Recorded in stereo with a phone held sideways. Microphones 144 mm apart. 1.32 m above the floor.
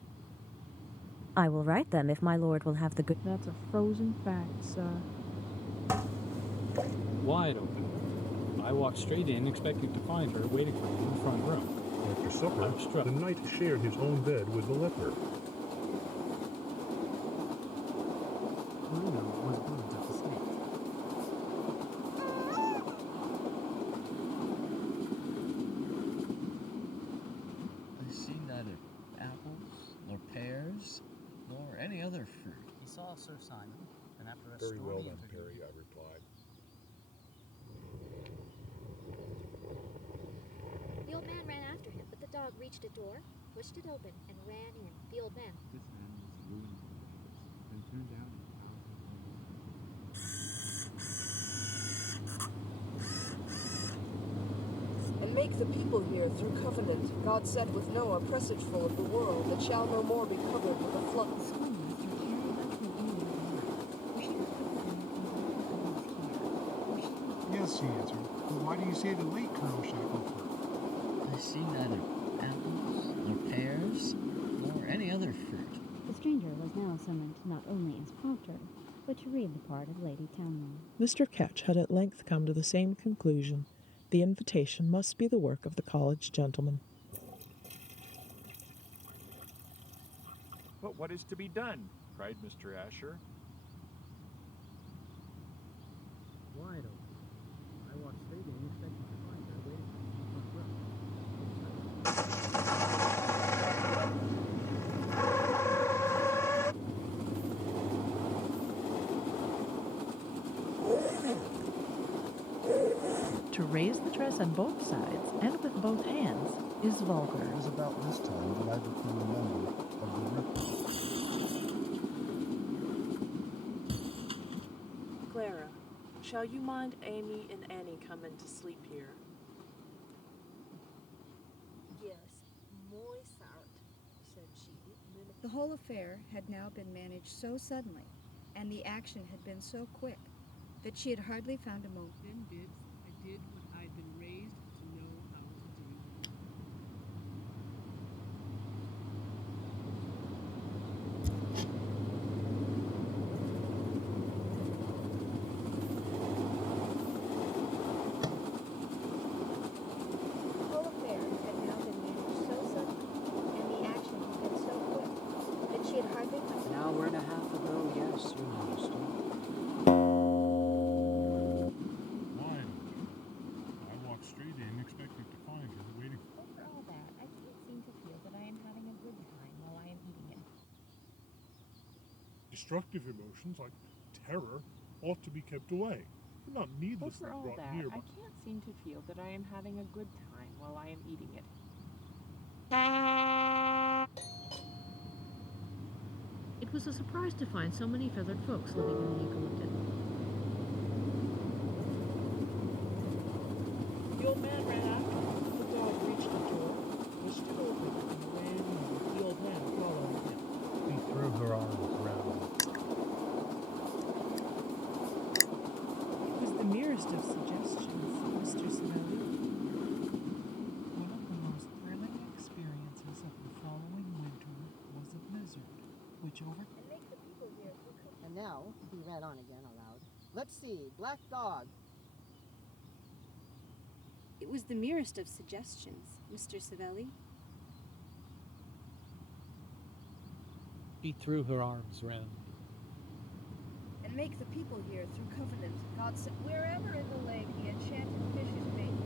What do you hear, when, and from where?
1.4 s a woman speaking: 15° right (ahead or behind)
3.2 s a woman speaking: 10° right (ahead or behind)
5.9 s dishes clattering: 15° right (ahead or behind)
7.2 s a man speaking: 40° left (ahead or behind)
12.0 s a man speaking: 20° right (ahead or behind)
18.9 s a man speaking: 20° left (ahead or behind)
22.2 s a baby crying: 20° right (ahead or behind)
27.9 s a man speaking: 80° left
32.8 s a man speaking: 25° left (ahead or behind)
34.6 s a man speaking: 80° left
37.6 s snoring: 65° right (ahead or behind)
41.1 s a woman speaking: 75° left (ahead or behind)
45.7 s a man speaking: 85° right
50.1 s a camera shutter: 15° left (ahead or behind)
55.2 s a woman speaking: 40° left (ahead or behind)
61.4 s a woman speaking: 90° left
67.5 s a man speaking: 5° right (ahead or behind)
71.2 s a man speaking: 70° right (ahead or behind)
76.1 s a woman speaking: 45° left (ahead or behind)
81.0 s a woman speaking: 55° left (ahead or behind)
87.0 s a toilet flushing: 50° right (ahead or behind)
90.8 s a man speaking: 15° right (ahead or behind)
96.5 s a man speaking: 25° left (ahead or behind)
102.0 s sawing: 20° left (ahead or behind)
110.8 s a zipper: 15° right (ahead or behind)
113.5 s a woman speaking: 10° left (ahead or behind)
117.5 s a man speaking: 25° right (ahead or behind)
120.5 s breaking glass: 40° right (ahead or behind)
125.3 s a woman speaking: centre (ahead or behind)
132.0 s a woman speaking: centre (ahead or behind)
135.4 s a woman speaking: 80° left
142.2 s a woman speaking: 85° left
146.2 s a finger snap: 30° left (ahead or behind)
151.2 s hammering: 65° right (ahead or behind)
158.2 s a microwave: 25° right (ahead or behind)
160.6 s a woman speaking: 5° right (ahead or behind)
166.7 s a woman speaking: 5° left (ahead or behind)
169.9 s a guitar: 50° left (ahead or behind)
172.3 s a man speaking: 85° left
176.4 s a woman speaking: 85° left
182.5 s a man speaking: 65° right (ahead or behind)
187.0 s a woman speaking: 5° right (ahead or behind)
192.7 s a trumpet: 40° left (ahead or behind)
194.2 s a doorbell: 45° left (ahead or behind)
196.6 s a woman speaking: 5° left (ahead or behind)
198.7 s a piano: 30° right (ahead or behind)
204.2 s a woman speaking: 65° left (ahead or behind)
210.9 s a man speaking: 10° left (ahead or behind)
212.6 s crushing: 20° left (ahead or behind)
216.3 s a woman speaking: 60° right (ahead or behind)
220.9 s a woman speaking: 60° left (ahead or behind)
226.8 s a woman speaking: 85° left
228.2 s a man speaking: 30° right (ahead or behind)
234.4 s a woman speaking: 65° right (ahead or behind)
241.0 s a man speaking: 40° right (ahead or behind)
244.0 s a woman speaking: 80° left
246.4 s a woman speaking: 85° right